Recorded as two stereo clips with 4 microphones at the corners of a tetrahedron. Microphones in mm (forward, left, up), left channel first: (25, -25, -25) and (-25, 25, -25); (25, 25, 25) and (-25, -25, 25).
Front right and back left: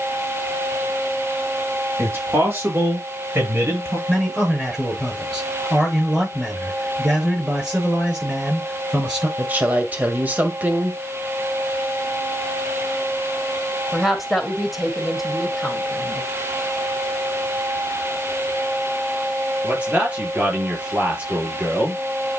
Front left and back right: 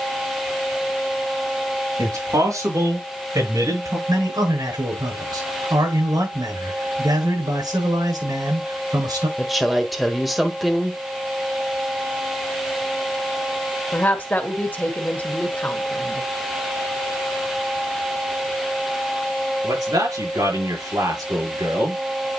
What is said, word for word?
It's possible admitted. Many other natural products are in like manner gathered by civilized man from a stock. But shall I tell you something? Perhaps that will be taken into the account then. What's that you've got in your flask, old girl?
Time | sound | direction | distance
2.0 | a man speaking | 170° right | 4 m
4.1 | a man speaking | 145° right | 5 m
9.4 | a woman speaking | 135° left | 1.5 m
13.9 | a woman speaking | 45° left | 1.4 m
19.6 | a man speaking | 155° right | 4.5 m